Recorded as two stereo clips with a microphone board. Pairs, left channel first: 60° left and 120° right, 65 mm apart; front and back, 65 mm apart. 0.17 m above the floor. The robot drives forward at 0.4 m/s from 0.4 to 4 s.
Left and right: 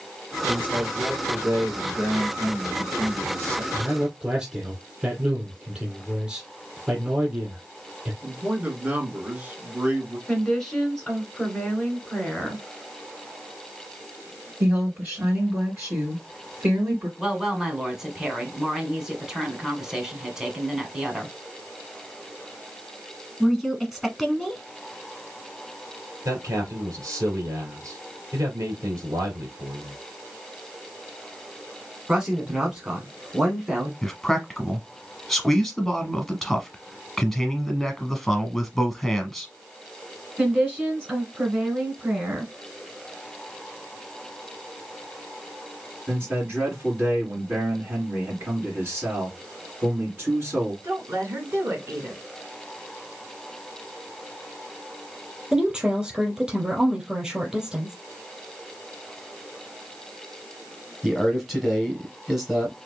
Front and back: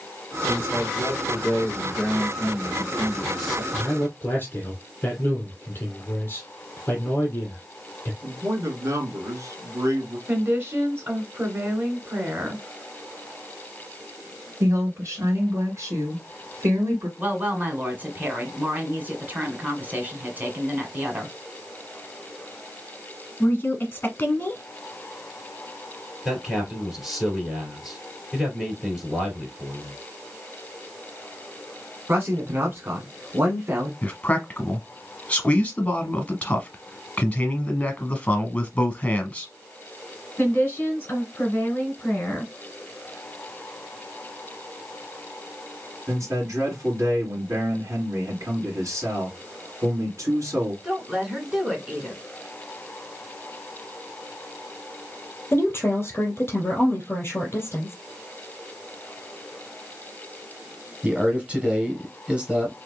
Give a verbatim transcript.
Since I'd love to go to the brown onion between these. I love Glassdale. At noon, continued Royce. I had no idea. In point of numbers, Bree... Conditions of prevailing prayer. He held up a shining black shoe, fairly... Br- well, well, my lord, said Perry, more uneasy at the turn the conversation had taken than at the other. Were you expecting me? That captain was a silly ass. He'd have made things lively for you. Crossing the Penobscot, one fell... If practicable, squeeze the bottom of the tuft containing the neck of the funnel with both hands. Conditions of prevailing prayer. Since that dreadful day when Baron Henry had come to his cell, only two souls... Don't let her do it, Edith. The new trail skirted the timber only for a short distance. The art of today is that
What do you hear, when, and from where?
0.5 s a man speaking: 55° right, 2.5 m; by 3.6 s 90° right, 2 m
3.7 s a man speaking: 45° right, 2.5 m
8.2 s a man speaking: straight behind, 1.8 m
10.3 s a woman speaking: 140° left, 1.8 m
14.6 s a woman speaking: 165° right, 2.5 m
17.2 s a woman speaking: 170° left, 1.5 m
23.4 s a woman speaking: 40° right, 1.3 m
26.2 s a man speaking: 100° right, 3 m
32.1 s a man speaking: 170° left, 1.2 m
34.0 s a man speaking: 15° right, 1.0 m
40.4 s a woman speaking: 60° right, 2.5 m
46.1 s a man speaking: 175° right, 2 m
50.8 s a woman speaking: 95° right, 2 m
55.5 s a woman speaking: 45° right, 2.5 m
61.0 s a man speaking: 150° left, 1.5 m